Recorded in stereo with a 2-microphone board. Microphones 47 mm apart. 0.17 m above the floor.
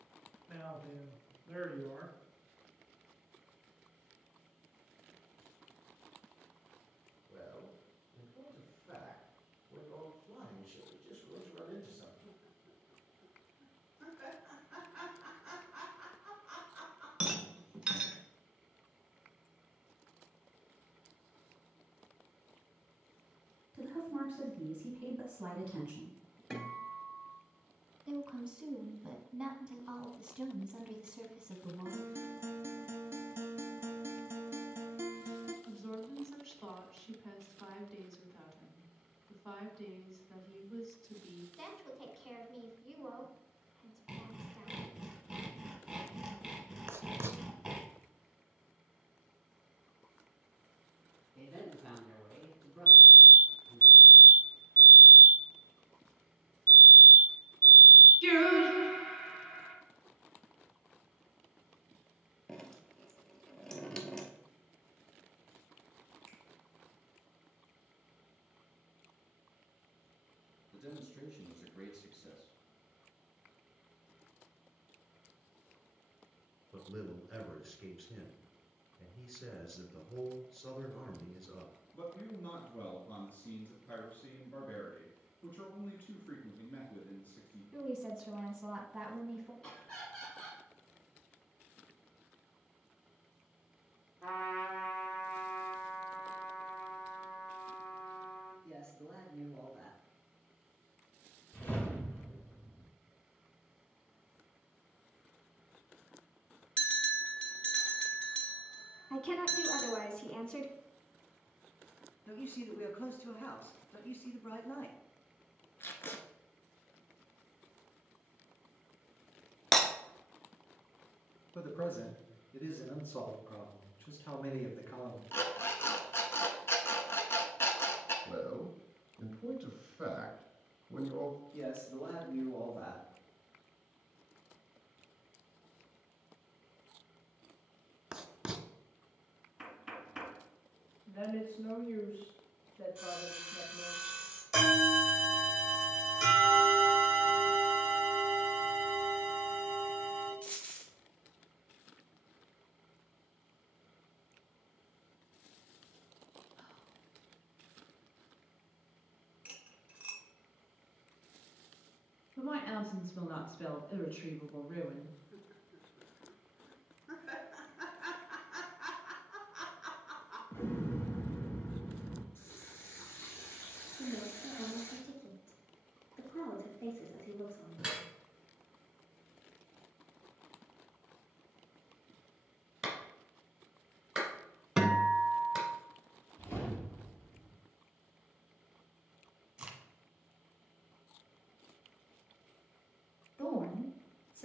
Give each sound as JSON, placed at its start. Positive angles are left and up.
{"t": 0.5, "sound": "a man speaking", "side_deg": 0, "distance_m": 1.7}
{"t": 7.3, "sound": "a man speaking", "side_deg": 5, "distance_m": 2.0}
{"t": 12.2, "sound": "laughter", "side_deg": -5, "distance_m": 2.5}
{"t": 17.2, "sound": "a rattle", "side_deg": -15, "distance_m": 1.0}
{"t": 23.7, "sound": "a woman speaking", "side_deg": -15, "distance_m": 1.5}
{"t": 26.5, "sound": "a guitar", "side_deg": 5, "distance_m": 1.5}
{"t": 28.1, "sound": "a woman speaking", "side_deg": -20, "distance_m": 1.1}
{"t": 31.9, "sound": "a guitar", "side_deg": -60, "distance_m": 0.6}
{"t": 35.6, "sound": "a woman speaking", "side_deg": 0, "distance_m": 1.3}
{"t": 41.6, "sound": "a woman speaking", "side_deg": 0, "distance_m": 1.3}
{"t": 44.1, "sound": "sawing", "side_deg": -10, "distance_m": 1.4}
{"t": 46.9, "sound": "writing", "side_deg": -55, "distance_m": 0.5}
{"t": 51.4, "sound": "a man speaking", "side_deg": 5, "distance_m": 1.4}
{"t": 52.9, "sound": "a fire alarm", "side_deg": 50, "distance_m": 3.0}
{"t": 58.2, "sound": "singing", "side_deg": 0, "distance_m": 2.0}
{"t": 62.5, "sound": "dripping", "side_deg": 15, "distance_m": 0.9}
{"t": 66.3, "sound": "a finger snap", "side_deg": 10, "distance_m": 1.9}
{"t": 70.7, "sound": "a man speaking", "side_deg": -5, "distance_m": 3.5}
{"t": 76.7, "sound": "a man speaking", "side_deg": 5, "distance_m": 1.8}
{"t": 81.9, "sound": "a man speaking", "side_deg": 40, "distance_m": 1.9}
{"t": 87.7, "sound": "a woman speaking", "side_deg": -10, "distance_m": 1.5}
{"t": 89.6, "sound": "laughter", "side_deg": 15, "distance_m": 2.5}
{"t": 94.2, "sound": "a trumpet", "side_deg": 10, "distance_m": 2.5}
{"t": 98.6, "sound": "a man speaking", "side_deg": 20, "distance_m": 2.5}
{"t": 101.5, "sound": "a whoosh", "side_deg": 40, "distance_m": 2.5}
{"t": 106.8, "sound": "a bell", "side_deg": 20, "distance_m": 1.3}
{"t": 109.1, "sound": "a woman speaking", "side_deg": 20, "distance_m": 1.2}
{"t": 112.3, "sound": "a man speaking", "side_deg": 45, "distance_m": 1.3}
{"t": 115.8, "sound": "tape being pulled", "side_deg": 50, "distance_m": 0.7}
{"t": 119.7, "sound": "breaking glass", "side_deg": 10, "distance_m": 1.0}
{"t": 121.5, "sound": "a man speaking", "side_deg": 45, "distance_m": 1.6}
{"t": 125.3, "sound": "an alarm clock", "side_deg": 55, "distance_m": 0.7}
{"t": 128.2, "sound": "a man speaking", "side_deg": -10, "distance_m": 1.6}
{"t": 131.5, "sound": "a man speaking", "side_deg": 30, "distance_m": 3.5}
{"t": 138.1, "sound": "writing", "side_deg": -15, "distance_m": 0.5}
{"t": 139.6, "sound": "knocking", "side_deg": -10, "distance_m": 1.5}
{"t": 141.1, "sound": "a woman speaking", "side_deg": 35, "distance_m": 2.0}
{"t": 142.9, "sound": "sawing", "side_deg": -20, "distance_m": 1.3}
{"t": 144.5, "sound": "a bell", "side_deg": -5, "distance_m": 2.5}
{"t": 150.4, "sound": "a dropped coin", "side_deg": 25, "distance_m": 1.4}
{"t": 156.6, "sound": "whispering", "side_deg": -10, "distance_m": 2.0}
{"t": 159.4, "sound": "cutlery clinking", "side_deg": -25, "distance_m": 0.8}
{"t": 162.4, "sound": "a woman speaking", "side_deg": 35, "distance_m": 1.7}
{"t": 165.3, "sound": "laughter", "side_deg": -10, "distance_m": 2.0}
{"t": 170.5, "sound": "an explosion", "side_deg": 55, "distance_m": 1.0}
{"t": 172.3, "sound": "a running tap", "side_deg": 55, "distance_m": 1.7}
{"t": 174.0, "sound": "a woman speaking", "side_deg": 55, "distance_m": 3.0}
{"t": 177.8, "sound": "dripping", "side_deg": -10, "distance_m": 2.5}
{"t": 182.8, "sound": "a clap", "side_deg": -5, "distance_m": 2.0}
{"t": 184.8, "sound": "a guitar", "side_deg": -10, "distance_m": 1.0}
{"t": 186.4, "sound": "a whoosh", "side_deg": 55, "distance_m": 2.0}
{"t": 189.6, "sound": "a crack", "side_deg": -20, "distance_m": 1.3}
{"t": 193.4, "sound": "a woman speaking", "side_deg": 35, "distance_m": 2.0}